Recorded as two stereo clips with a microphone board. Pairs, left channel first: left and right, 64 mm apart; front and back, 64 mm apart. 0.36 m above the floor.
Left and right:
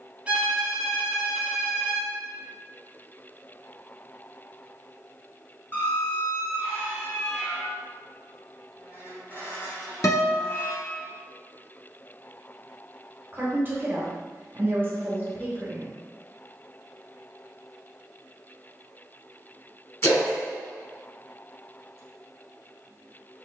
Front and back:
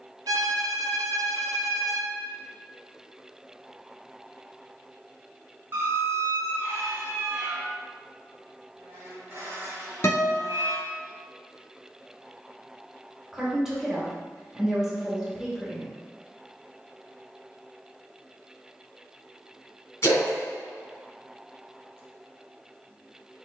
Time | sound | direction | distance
0.3 | a violin | 160° right | 0.5 m
5.7 | a squeak | 140° left | 1.4 m
10.0 | a guitar | 55° left | 1.0 m
13.3 | a woman speaking | 105° right | 0.9 m
20.0 | a splash | 45° left | 1.5 m